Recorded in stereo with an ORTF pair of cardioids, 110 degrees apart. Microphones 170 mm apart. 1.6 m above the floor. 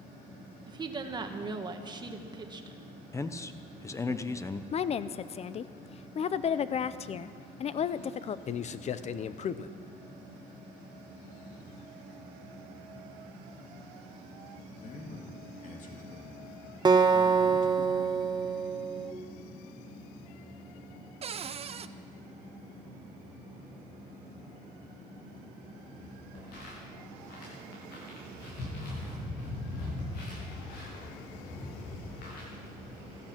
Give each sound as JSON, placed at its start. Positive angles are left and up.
{"t": 0.7, "sound": "a woman speaking", "azimuth_deg": -25, "distance_m": 1.6}
{"t": 3.1, "sound": "a man speaking", "azimuth_deg": 20, "distance_m": 0.9}
{"t": 4.7, "sound": "a woman speaking", "azimuth_deg": 40, "distance_m": 0.6}
{"t": 8.5, "sound": "a man speaking", "azimuth_deg": 45, "distance_m": 0.8}
{"t": 14.8, "sound": "a man speaking", "azimuth_deg": 50, "distance_m": 3.0}
{"t": 16.9, "sound": "a guitar", "azimuth_deg": -25, "distance_m": 0.9}
{"t": 21.2, "sound": "a cupboard door", "azimuth_deg": -35, "distance_m": 0.6}
{"t": 25.6, "sound": "footsteps", "azimuth_deg": 70, "distance_m": 7.5}